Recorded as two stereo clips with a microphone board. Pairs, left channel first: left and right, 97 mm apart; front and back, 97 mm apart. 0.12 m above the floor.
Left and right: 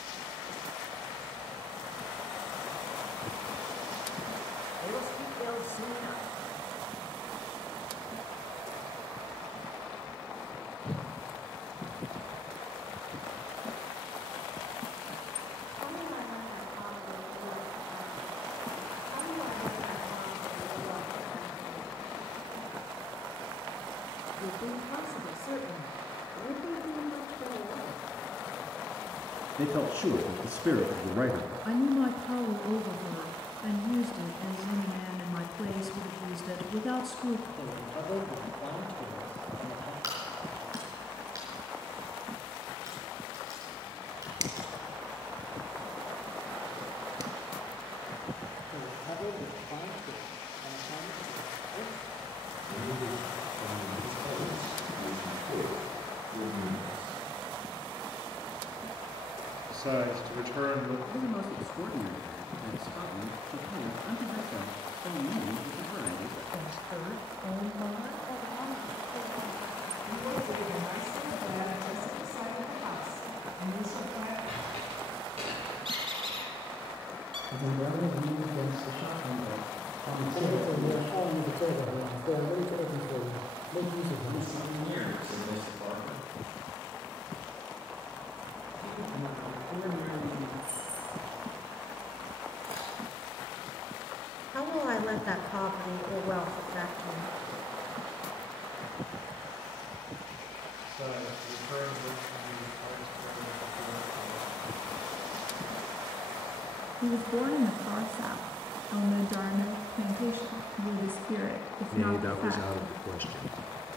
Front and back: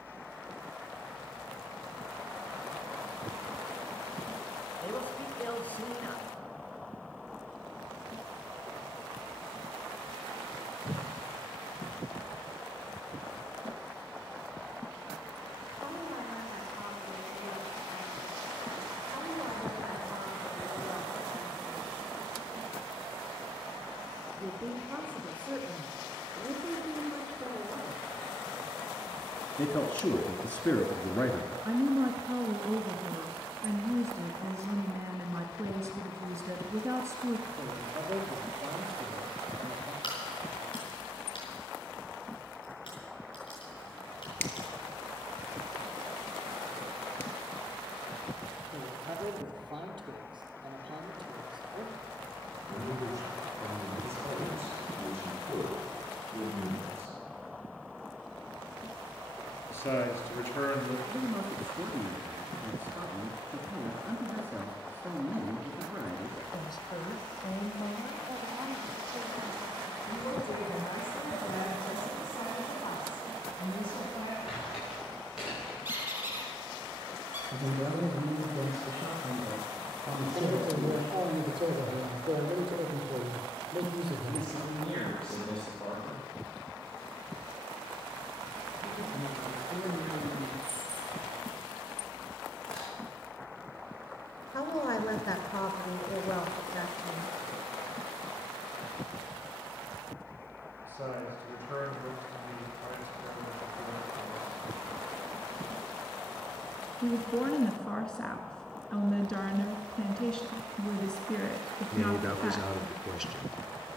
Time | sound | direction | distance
4.8 | a man speaking | 55° left | 1.2 m
10.8 | a whoosh | 170° left | 1.9 m
15.8 | a woman speaking | 130° right | 7 m
19.1 | a woman speaking | 125° right | 7.5 m
24.2 | a woman speaking | 120° left | 1.4 m
29.6 | a man speaking | 40° right | 1.1 m
31.6 | a woman speaking | straight behind | 1.3 m
37.5 | a man speaking | 165° left | 4 m
40.0 | a crack | 35° right | 6.5 m
44.4 | a finger snap | 60° right | 1.3 m
48.7 | a man speaking | 150° left | 2.5 m
52.7 | a man speaking | 130° right | 4.5 m
54.0 | a man speaking | 115° right | 5.5 m
59.7 | a man speaking | 55° right | 2 m
61.1 | a man speaking | 175° right | 1.8 m
66.5 | a woman speaking | 15° right | 1.6 m
68.3 | a woman speaking | 175° left | 4 m
70.1 | a woman speaking | 40° right | 7 m
74.4 | crumpling | 95° right | 9 m
75.8 | a squeak | 110° right | 2.5 m
77.5 | a woman speaking | 125° right | 3 m
80.3 | a man speaking | 155° left | 3.5 m
84.3 | a man speaking | 80° right | 4 m
88.8 | a man speaking | 130° right | 8.5 m
90.6 | keys jangling | 60° right | 3.5 m
92.6 | a crack | 80° right | 4 m
94.5 | a woman speaking | 15° left | 1.2 m
100.8 | a man speaking | 110° right | 4 m
107.0 | a woman speaking | 70° right | 1.1 m
111.9 | a man speaking | 105° left | 1.1 m